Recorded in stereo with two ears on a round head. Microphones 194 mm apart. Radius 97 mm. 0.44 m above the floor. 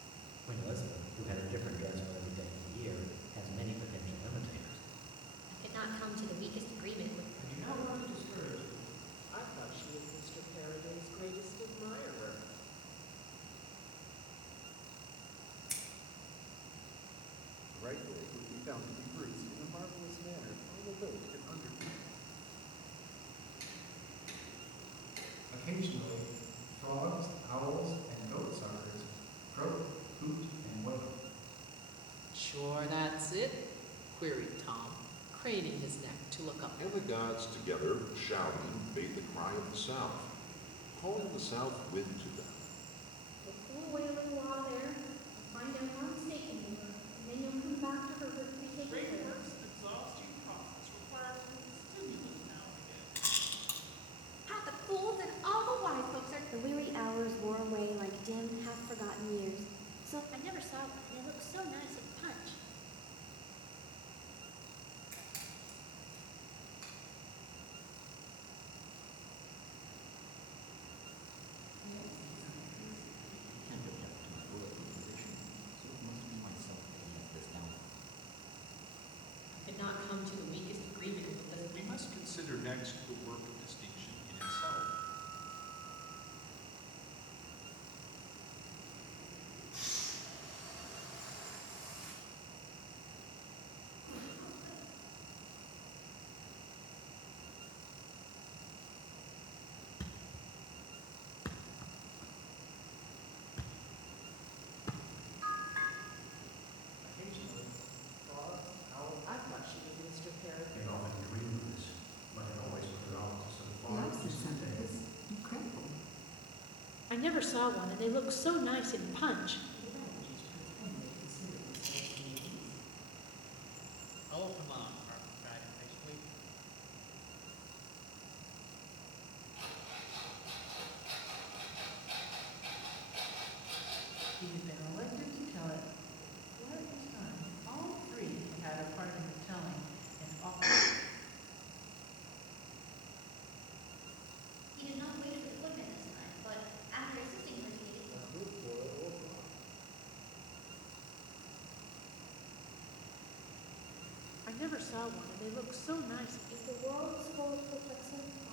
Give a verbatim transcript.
Queen Elizabeth, who had a different dress for every day of the year, has many potential imitators. I could not come to the weakest agreement with her. I do not want to discourage you. I thought she was Mister Faraday's greatest admirer. Rightfully would be found to be Bruce in a marvelous manner, although it can undertake. Occasionally, frogs, owls, and goatsuckers croak, hoot, and wail. Sure that's it? Queried Tom, craning his neck to look up. And the gods together, shouting, made the cry of the south, calling the south wind to them. Well, fool away a little while there, and find out how mistaken you were, and then you'll come back to her with three taken care of. Great works of exhausting process require some stimulant now and again. How the fools and all the wise folks are. The weary hours wore away like dim, half-forgotten years. So I never saw one, and it looked so nice at Punch. Not come to the weakest agreement with the... We must consider next the work of distinction in itself. I never saw one, and they look so nice in Punch. Oh, come on, Carpet next week. He had been elected to tell it for his time. All three had a part in the telling, and all. He did not wait for the footman this time, but after assisting her to get it. I never saw one, and they look so nice. If the world is full of perplexity,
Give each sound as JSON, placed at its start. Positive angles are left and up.
{"t": 0.5, "sound": "a man speaking", "side_deg": -35, "distance_m": 1.8}
{"t": 5.5, "sound": "a woman speaking", "side_deg": -60, "distance_m": 2.0}
{"t": 7.4, "sound": "a man speaking", "side_deg": -40, "distance_m": 4.0}
{"t": 9.3, "sound": "a woman speaking", "side_deg": 25, "distance_m": 2.5}
{"t": 15.7, "sound": "scissors", "side_deg": 0, "distance_m": 3.0}
{"t": 17.7, "sound": "a man speaking", "side_deg": -10, "distance_m": 1.5}
{"t": 21.8, "sound": "chopping", "side_deg": -75, "distance_m": 4.5}
{"t": 25.5, "sound": "a man speaking", "side_deg": -45, "distance_m": 4.5}
{"t": 32.3, "sound": "a woman speaking", "side_deg": -25, "distance_m": 1.1}
{"t": 36.8, "sound": "a man speaking", "side_deg": 25, "distance_m": 1.1}
{"t": 43.4, "sound": "a woman speaking", "side_deg": -15, "distance_m": 2.0}
{"t": 48.9, "sound": "a woman speaking", "side_deg": -70, "distance_m": 2.5}
{"t": 53.1, "sound": "a rattle", "side_deg": 10, "distance_m": 0.9}
{"t": 54.5, "sound": "a woman speaking", "side_deg": 0, "distance_m": 1.3}
{"t": 56.5, "sound": "a woman speaking", "side_deg": -15, "distance_m": 0.9}
{"t": 60.3, "sound": "a woman speaking", "side_deg": -35, "distance_m": 1.4}
{"t": 65.1, "sound": "a camera shutter", "side_deg": -75, "distance_m": 4.0}
{"t": 71.8, "sound": "a woman speaking", "side_deg": 5, "distance_m": 6.0}
{"t": 73.5, "sound": "a man speaking", "side_deg": -45, "distance_m": 2.0}
{"t": 79.5, "sound": "a woman speaking", "side_deg": 30, "distance_m": 4.0}
{"t": 81.7, "sound": "a man speaking", "side_deg": 0, "distance_m": 3.0}
{"t": 84.4, "sound": "a chime", "side_deg": 10, "distance_m": 4.5}
{"t": 89.7, "sound": "breathing", "side_deg": -5, "distance_m": 4.5}
{"t": 94.0, "sound": "a giggle", "side_deg": -75, "distance_m": 5.0}
{"t": 100.0, "sound": "a thud", "side_deg": 15, "distance_m": 0.9}
{"t": 105.4, "sound": "a bell", "side_deg": -20, "distance_m": 1.7}
{"t": 107.0, "sound": "a man speaking", "side_deg": -20, "distance_m": 5.5}
{"t": 109.2, "sound": "a woman speaking", "side_deg": -20, "distance_m": 3.0}
{"t": 110.7, "sound": "a man speaking", "side_deg": 25, "distance_m": 3.5}
{"t": 113.9, "sound": "a woman speaking", "side_deg": 15, "distance_m": 3.0}
{"t": 117.1, "sound": "a woman speaking", "side_deg": 30, "distance_m": 0.9}
{"t": 119.7, "sound": "a woman speaking", "side_deg": -55, "distance_m": 6.5}
{"t": 121.7, "sound": "a rattle", "side_deg": -35, "distance_m": 1.1}
{"t": 124.3, "sound": "a man speaking", "side_deg": 50, "distance_m": 1.6}
{"t": 129.5, "sound": "an alarm clock", "side_deg": -30, "distance_m": 5.0}
{"t": 134.4, "sound": "a woman speaking", "side_deg": 10, "distance_m": 5.0}
{"t": 140.6, "sound": "a cough", "side_deg": 20, "distance_m": 1.0}
{"t": 144.8, "sound": "a woman speaking", "side_deg": -45, "distance_m": 5.5}
{"t": 148.1, "sound": "a man speaking", "side_deg": -30, "distance_m": 2.5}
{"t": 154.5, "sound": "a woman speaking", "side_deg": 15, "distance_m": 0.7}
{"t": 156.5, "sound": "a woman speaking", "side_deg": -35, "distance_m": 2.5}